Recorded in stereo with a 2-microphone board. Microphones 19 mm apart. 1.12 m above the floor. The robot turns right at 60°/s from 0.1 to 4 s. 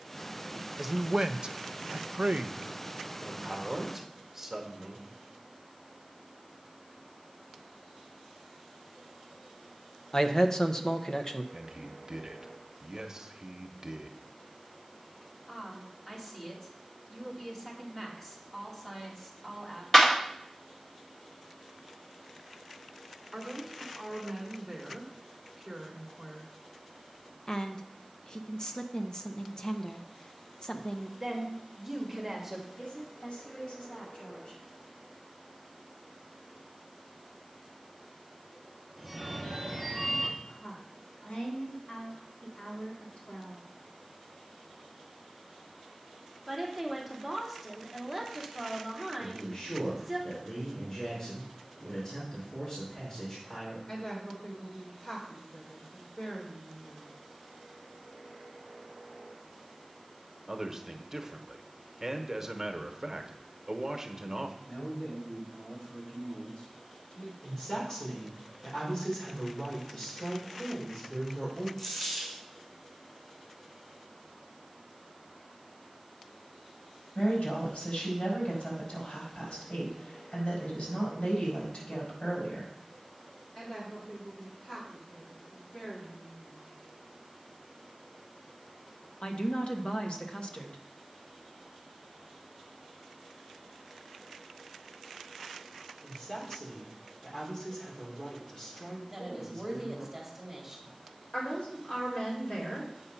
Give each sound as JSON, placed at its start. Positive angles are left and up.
{"t": 0.8, "sound": "a man speaking", "azimuth_deg": -175, "distance_m": 0.6}
{"t": 3.2, "sound": "a man speaking", "azimuth_deg": -60, "distance_m": 1.9}
{"t": 10.1, "sound": "a man speaking", "side_deg": 30, "distance_m": 0.8}
{"t": 11.5, "sound": "a man speaking", "side_deg": -35, "distance_m": 1.1}
{"t": 15.5, "sound": "a woman speaking", "side_deg": 20, "distance_m": 2.5}
{"t": 19.9, "sound": "a clap", "side_deg": 20, "distance_m": 2.0}
{"t": 23.3, "sound": "a woman speaking", "side_deg": -10, "distance_m": 2.5}
{"t": 27.5, "sound": "a woman speaking", "side_deg": 40, "distance_m": 0.8}
{"t": 31.2, "sound": "a woman speaking", "side_deg": -15, "distance_m": 2.0}
{"t": 32.8, "sound": "a woman speaking", "side_deg": 55, "distance_m": 5.5}
{"t": 39.0, "sound": "a phone ringing", "side_deg": 10, "distance_m": 2.5}
{"t": 40.4, "sound": "a woman speaking", "side_deg": 75, "distance_m": 2.5}
{"t": 46.5, "sound": "a woman speaking", "side_deg": 5, "distance_m": 3.0}
{"t": 49.2, "sound": "a man speaking", "side_deg": 35, "distance_m": 4.0}
{"t": 53.9, "sound": "a woman speaking", "side_deg": 30, "distance_m": 3.5}
{"t": 60.5, "sound": "a man speaking", "side_deg": -20, "distance_m": 1.1}
{"t": 64.7, "sound": "a man speaking", "side_deg": 70, "distance_m": 5.0}
{"t": 67.4, "sound": "a woman speaking", "side_deg": 35, "distance_m": 5.0}
{"t": 71.8, "sound": "a dropped coin", "side_deg": 20, "distance_m": 2.5}
{"t": 77.2, "sound": "a woman speaking", "side_deg": 90, "distance_m": 4.5}
{"t": 83.5, "sound": "a woman speaking", "side_deg": 45, "distance_m": 3.0}
{"t": 89.2, "sound": "a woman speaking", "side_deg": 60, "distance_m": 1.3}
{"t": 96.0, "sound": "a woman speaking", "side_deg": 35, "distance_m": 3.5}
{"t": 99.0, "sound": "a woman speaking", "side_deg": -10, "distance_m": 3.0}
{"t": 101.3, "sound": "a woman speaking", "side_deg": 60, "distance_m": 4.0}